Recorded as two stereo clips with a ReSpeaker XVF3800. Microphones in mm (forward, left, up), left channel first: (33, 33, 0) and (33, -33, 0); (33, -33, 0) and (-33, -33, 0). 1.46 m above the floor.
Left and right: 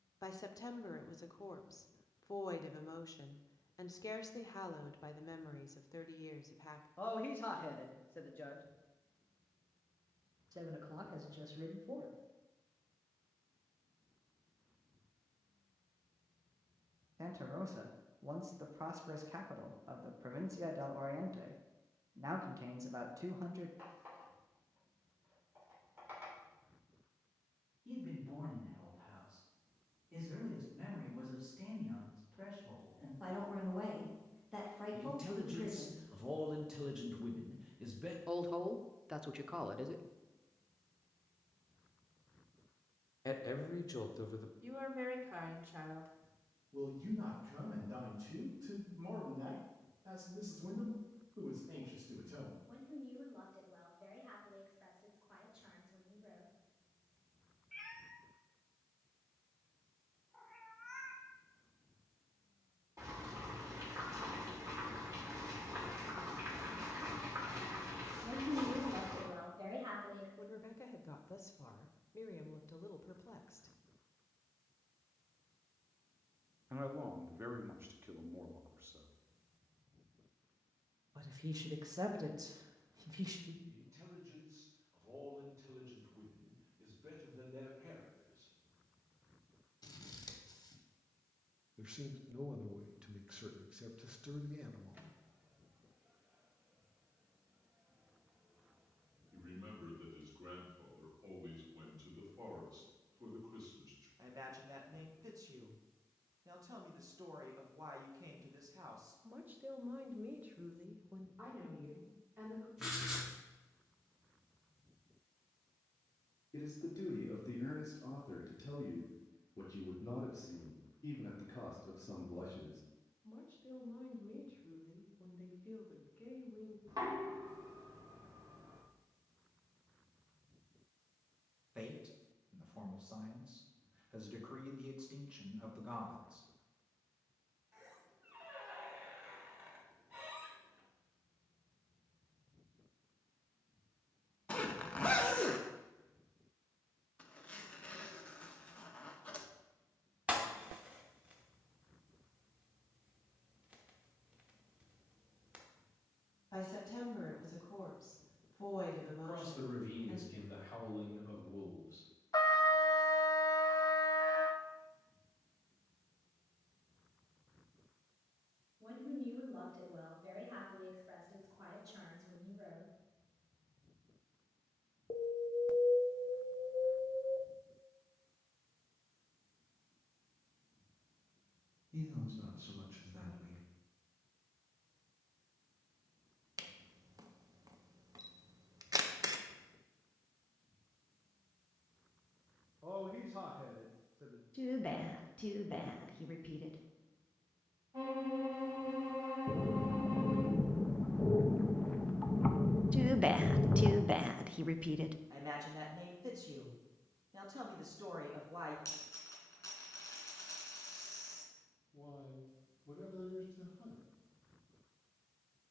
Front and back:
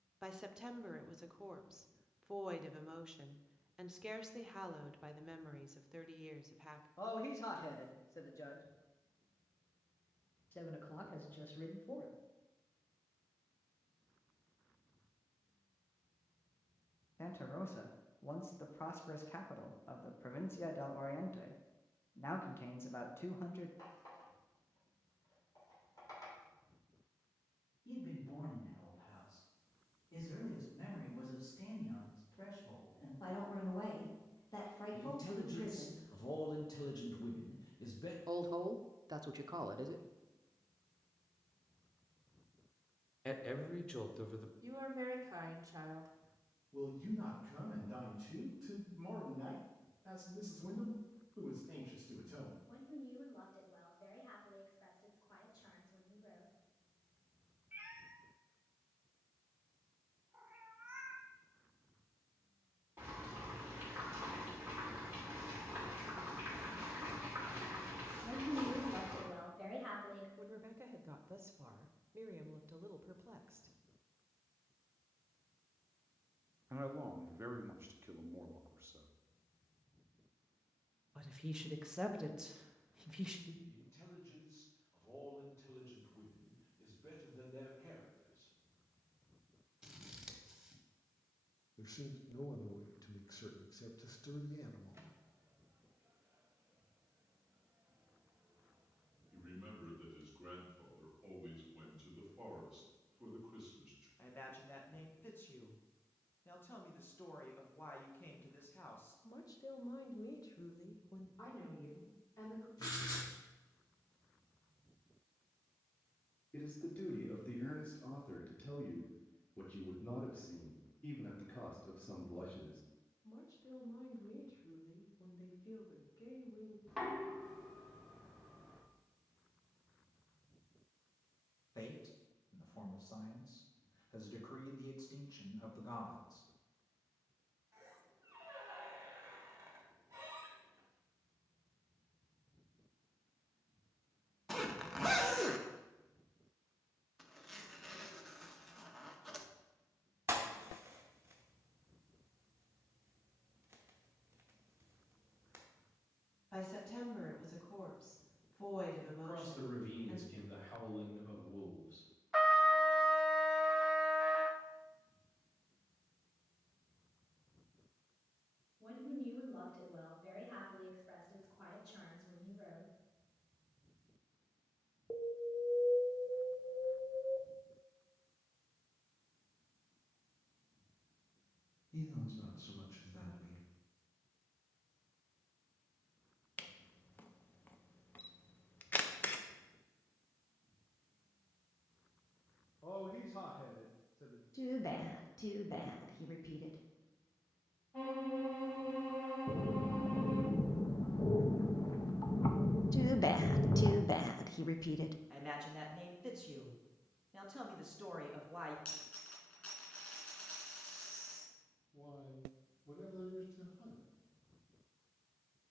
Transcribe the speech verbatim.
by september it was a corpse, void of emotion and scarcely hallowed by the memories of thirty years of happiness. Oh, he's hot-headed, said the judge. Seven o'clock has just ridden forth. Santa Rosa, once the prosperous capital of the Provincia del Oriente, now contains about two hundred... He had been born in that old house. His earliest memory was of standing on its threshold and... I don't run away. That frightful the intelligence prison. Of all intelligent women is better... Old hole? That's what you call it, is it? At every jolt over the... You are very kind, child. Will you not come and dine too tomorrow night? Asked Missus Wyndham, who was anxious to atone. One who knew and loved it well very happily expressed its quiet charms when he wrote. One who knew and loved it well very happily. When Rebecca had got thus far, Miriam looked a little perplexed. And I longed very much to kill a Morlock or so. But if he should accept it, if he should... The intelligence of all intelligent women is better than their characters. There seems no other way to make certain except to stir the animal. He remembered that his grandfather always went to the forest for the Christmas tree. I imagine that name fits you. Now tell me the story of why you came to this house. Much they'll mind me, truly, when I know you, and the... It is the duty of the earnest author to tell you what you would not have seen, even at the cost of some blushes. Much they'll mind me, truly, when they feel the gay wind... Fate, in the form of science, has decreed the extinction of the gods. By September it was a corpse, void of emotion. Across the ravines came the howling of wolves. One who knew and loved it well very happily expressed its quiet charms when he wrote. He knows not so much about me. Oh, he's hot-headed, said the... Too bad, too bad, he repeated. Too bad, too bad, he repeated. I imagine that name fits you. Now tell me the story of why... Why, whatever there's to hunt.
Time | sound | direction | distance
0.2 | a woman speaking | 100° left | 0.6 m
7.0 | a man speaking | 30° left | 1.1 m
10.5 | a man speaking | 65° right | 1.3 m
17.2 | a man speaking | 55° right | 0.8 m
23.8 | a running tap | 30° right | 3 m
27.9 | a man speaking | 10° right | 3.5 m
33.2 | a woman speaking | 10° right | 2 m
34.9 | a man speaking | 10° right | 0.8 m
38.3 | a woman speaking | 170° right | 0.6 m
43.2 | a man speaking | 75° left | 0.8 m
44.6 | a woman speaking | 145° right | 1.0 m
46.7 | a man speaking | 95° right | 1.8 m
52.6 | a woman speaking | 15° right | 3 m
57.7 | a cat meowing | 175° right | 1.1 m
63.0 | boiling | 125° right | 2.5 m
68.2 | a woman speaking | 100° right | 2 m
70.4 | a woman speaking | 130° left | 0.6 m
76.7 | a man speaking | 135° right | 0.8 m
81.2 | a woman speaking | 100° right | 0.8 m
83.6 | a man speaking | 55° right | 2.5 m
89.8 | scissors | 95° left | 0.9 m
91.8 | a man speaking | 15° right | 1.0 m
94.9 | a microwave | 140° right | 1.0 m
99.3 | a man speaking | 100° right | 2.5 m
104.2 | a man speaking | 60° right | 1.3 m
109.2 | a woman speaking | 25° right | 1.0 m
111.4 | a woman speaking | 30° right | 3 m
112.8 | writing | 5° right | 2 m
116.5 | a man speaking | 60° left | 3 m
123.2 | a woman speaking | 25° left | 1.8 m
126.9 | knocking | 90° right | 1.4 m
131.8 | a man speaking | 15° right | 1.8 m
137.7 | a squeak | 140° right | 2.5 m
144.5 | a zipper | 80° left | 0.7 m
150.3 | a pop | 150° right | 1.0 m
156.5 | a woman speaking | 60° left | 2 m
159.2 | a man speaking | 45° left | 3.5 m
162.3 | a trumpet | 90° left | 0.6 m
168.8 | a woman speaking | 80° right | 3 m
175.1 | an alarm | 75° left | 0.6 m
181.9 | a man speaking | 40° right | 2.5 m
186.6 | a camera shutter | 65° right | 0.5 m
192.8 | a man speaking | 30° right | 0.9 m
194.5 | a woman speaking | 20° left | 0.7 m
197.9 | a violin | 70° right | 3.5 m
199.5 | breathing | 20° left | 0.6 m
202.9 | a woman speaking | 20° right | 0.5 m
205.3 | a man speaking | 100° right | 1.6 m
208.8 | a dropped coin | 60° left | 2.5 m
211.9 | a man speaking | 35° left | 1.8 m